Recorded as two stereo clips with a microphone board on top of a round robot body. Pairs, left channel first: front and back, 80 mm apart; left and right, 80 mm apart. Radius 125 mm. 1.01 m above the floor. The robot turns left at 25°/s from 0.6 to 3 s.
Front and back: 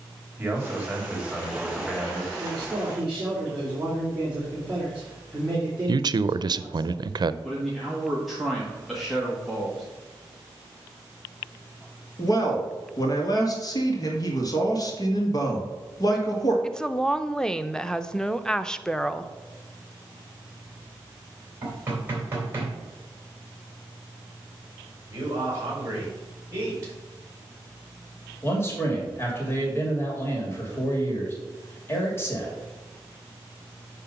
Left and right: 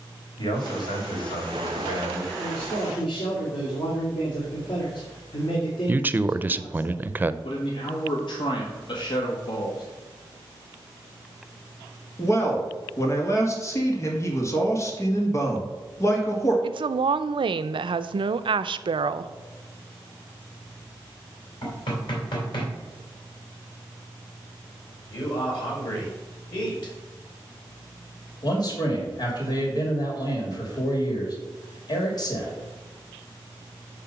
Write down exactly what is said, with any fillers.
He also essentially summed it up as saying, "We still have to shelter those wandering against the Confederates and make it." You two are disappointed and cut. But in the hour of triumph, a shadow falls. Well, when I last seen him, he was all skin and bone, like a horse. It's a long lane that has no ash barrel. You are hungry. Eat. One spring, after they had been in that land for four years, Eric said,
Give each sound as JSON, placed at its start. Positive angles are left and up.
{"t": 0.4, "sound": "a man speaking", "azimuth_deg": 120, "distance_m": 2.5}
{"t": 2.4, "sound": "a man speaking", "azimuth_deg": 115, "distance_m": 2.5}
{"t": 5.9, "sound": "a man speaking", "azimuth_deg": -155, "distance_m": 0.5}
{"t": 7.4, "sound": "a man speaking", "azimuth_deg": 90, "distance_m": 1.5}
{"t": 12.2, "sound": "a man speaking", "azimuth_deg": 40, "distance_m": 2.0}
{"t": 16.6, "sound": "a woman speaking", "azimuth_deg": -85, "distance_m": 0.5}
{"t": 21.6, "sound": "knocking", "azimuth_deg": 115, "distance_m": 3.5}
{"t": 25.1, "sound": "a man speaking", "azimuth_deg": 120, "distance_m": 4.0}
{"t": 28.4, "sound": "a man speaking", "azimuth_deg": 60, "distance_m": 2.5}